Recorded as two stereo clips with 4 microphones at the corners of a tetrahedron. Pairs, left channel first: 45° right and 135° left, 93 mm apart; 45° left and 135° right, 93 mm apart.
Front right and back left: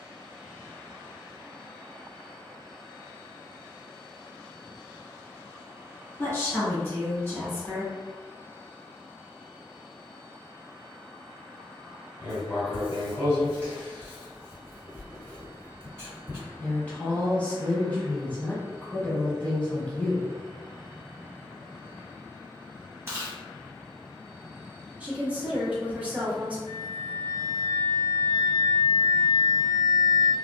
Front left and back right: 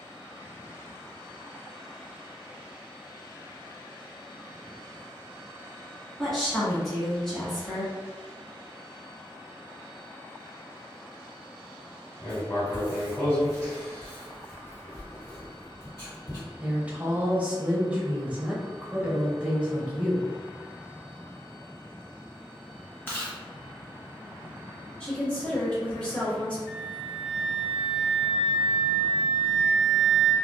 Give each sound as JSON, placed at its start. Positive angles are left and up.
{"t": 6.2, "sound": "a woman speaking", "azimuth_deg": -30, "distance_m": 1.3}
{"t": 12.2, "sound": "writing", "azimuth_deg": 75, "distance_m": 1.9}
{"t": 16.6, "sound": "a woman speaking", "azimuth_deg": -85, "distance_m": 0.9}
{"t": 23.1, "sound": "chewing", "azimuth_deg": 95, "distance_m": 0.9}
{"t": 25.0, "sound": "a woman speaking", "azimuth_deg": 95, "distance_m": 0.9}
{"t": 26.7, "sound": "a flute", "azimuth_deg": 150, "distance_m": 0.7}